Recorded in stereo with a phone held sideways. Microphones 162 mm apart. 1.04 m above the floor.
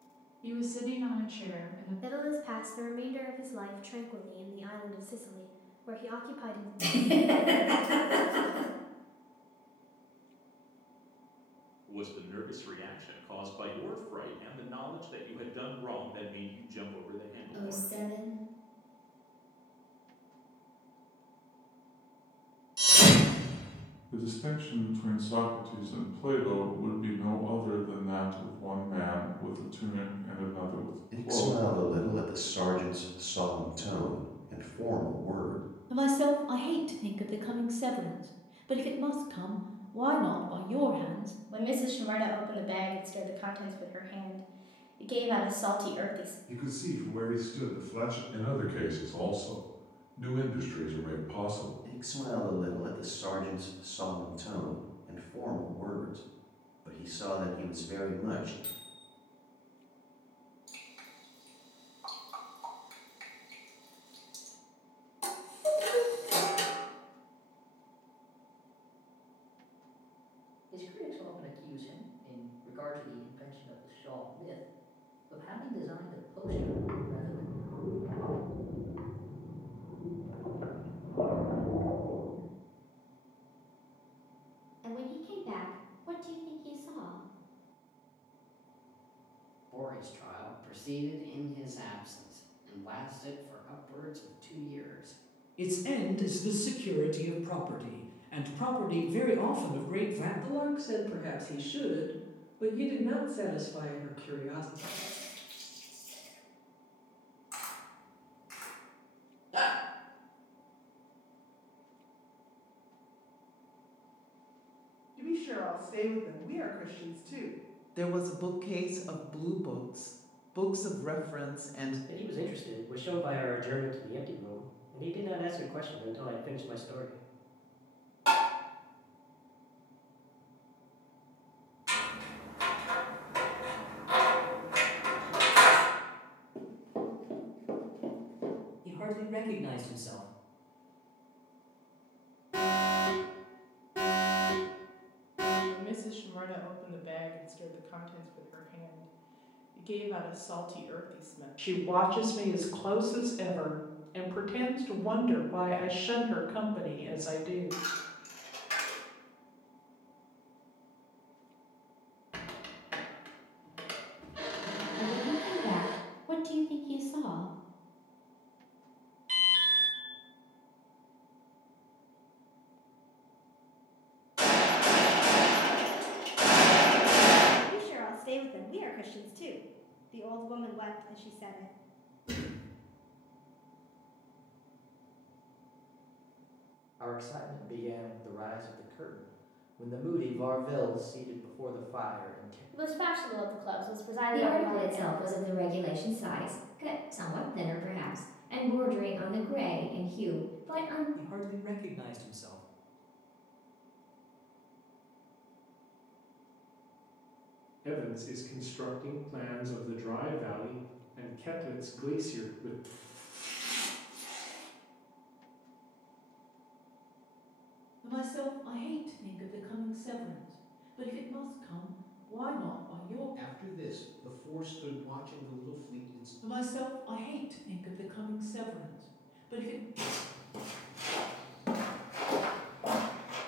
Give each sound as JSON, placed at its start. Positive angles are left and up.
{"t": 0.4, "sound": "a woman speaking", "side_deg": -15, "distance_m": 1.1}
{"t": 2.0, "sound": "a woman speaking", "side_deg": -10, "distance_m": 0.6}
{"t": 6.8, "sound": "a giggle", "side_deg": -15, "distance_m": 1.8}
{"t": 11.9, "sound": "a man speaking", "side_deg": -20, "distance_m": 0.6}
{"t": 17.5, "sound": "a woman speaking", "side_deg": -50, "distance_m": 1.4}
{"t": 22.8, "sound": "a thud", "side_deg": -25, "distance_m": 0.9}
{"t": 24.1, "sound": "a man speaking", "side_deg": 35, "distance_m": 1.0}
{"t": 31.1, "sound": "a man speaking", "side_deg": -70, "distance_m": 0.8}
{"t": 35.9, "sound": "a woman speaking", "side_deg": -40, "distance_m": 0.6}
{"t": 41.5, "sound": "a woman speaking", "side_deg": -30, "distance_m": 0.6}
{"t": 46.5, "sound": "a man speaking", "side_deg": -65, "distance_m": 1.3}
{"t": 48.3, "sound": "a man speaking", "side_deg": -5, "distance_m": 1.6}
{"t": 51.8, "sound": "a man speaking", "side_deg": -15, "distance_m": 1.0}
{"t": 58.6, "sound": "a microwave", "side_deg": 30, "distance_m": 0.5}
{"t": 60.7, "sound": "dripping", "side_deg": -20, "distance_m": 1.1}
{"t": 65.2, "sound": "a chime", "side_deg": 40, "distance_m": 0.5}
{"t": 70.7, "sound": "a man speaking", "side_deg": -25, "distance_m": 1.7}
{"t": 76.4, "sound": "a splash", "side_deg": 10, "distance_m": 0.9}
{"t": 78.5, "sound": "a splash", "side_deg": 40, "distance_m": 0.5}
{"t": 84.8, "sound": "a woman speaking", "side_deg": -25, "distance_m": 0.8}
{"t": 89.7, "sound": "a man speaking", "side_deg": -20, "distance_m": 1.4}
{"t": 95.6, "sound": "a man speaking", "side_deg": 55, "distance_m": 0.7}
{"t": 100.4, "sound": "a woman speaking", "side_deg": 10, "distance_m": 0.9}
{"t": 104.8, "sound": "a crack", "side_deg": -60, "distance_m": 1.4}
{"t": 107.5, "sound": "a camera shutter", "side_deg": 0, "distance_m": 1.6}
{"t": 109.5, "sound": "a shout", "side_deg": -45, "distance_m": 0.9}
{"t": 115.2, "sound": "a woman speaking", "side_deg": -30, "distance_m": 1.5}
{"t": 118.0, "sound": "a woman speaking", "side_deg": 10, "distance_m": 0.6}
{"t": 122.1, "sound": "a man speaking", "side_deg": -25, "distance_m": 0.8}
{"t": 128.3, "sound": "tapping", "side_deg": -35, "distance_m": 2.0}
{"t": 131.9, "sound": "scissors", "side_deg": -20, "distance_m": 1.1}
{"t": 136.6, "sound": "running footsteps", "side_deg": -15, "distance_m": 1.4}
{"t": 138.8, "sound": "a man speaking", "side_deg": -50, "distance_m": 1.8}
{"t": 142.5, "sound": "an alarm", "side_deg": 15, "distance_m": 1.4}
{"t": 145.7, "sound": "a woman speaking", "side_deg": 35, "distance_m": 0.6}
{"t": 151.6, "sound": "a woman speaking", "side_deg": 5, "distance_m": 0.9}
{"t": 157.7, "sound": "a dropped coin", "side_deg": 40, "distance_m": 1.0}
{"t": 162.3, "sound": "a squeak", "side_deg": -10, "distance_m": 0.7}
{"t": 165.0, "sound": "a woman speaking", "side_deg": 40, "distance_m": 0.7}
{"t": 169.3, "sound": "an alarm", "side_deg": -50, "distance_m": 0.7}
{"t": 174.4, "sound": "a gunshot", "side_deg": -20, "distance_m": 1.9}
{"t": 177.7, "sound": "a woman speaking", "side_deg": 40, "distance_m": 0.5}
{"t": 182.3, "sound": "a thud", "side_deg": -30, "distance_m": 1.7}
{"t": 187.0, "sound": "a man speaking", "side_deg": -20, "distance_m": 0.6}
{"t": 192.7, "sound": "a woman speaking", "side_deg": -35, "distance_m": 0.6}
{"t": 194.3, "sound": "a woman speaking", "side_deg": -50, "distance_m": 0.8}
{"t": 201.2, "sound": "a man speaking", "side_deg": -20, "distance_m": 0.6}
{"t": 207.8, "sound": "a man speaking", "side_deg": -5, "distance_m": 1.9}
{"t": 212.8, "sound": "chopping", "side_deg": 25, "distance_m": 0.8}
{"t": 218.0, "sound": "a woman speaking", "side_deg": -40, "distance_m": 1.0}
{"t": 223.3, "sound": "a man speaking", "side_deg": -70, "distance_m": 1.0}
{"t": 226.4, "sound": "a woman speaking", "side_deg": 50, "distance_m": 1.0}
{"t": 230.0, "sound": "footsteps", "side_deg": -45, "distance_m": 1.4}